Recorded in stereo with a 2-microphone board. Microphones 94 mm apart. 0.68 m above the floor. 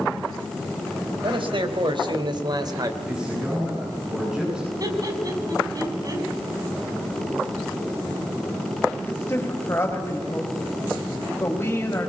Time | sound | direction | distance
1.2 | a man speaking | 65° right (ahead or behind) | 3 m
3.0 | a man speaking | 10° right (ahead or behind) | 9 m
4.8 | laughter | 40° right (ahead or behind) | 5 m
9.1 | a woman speaking | 25° left (ahead or behind) | 4.5 m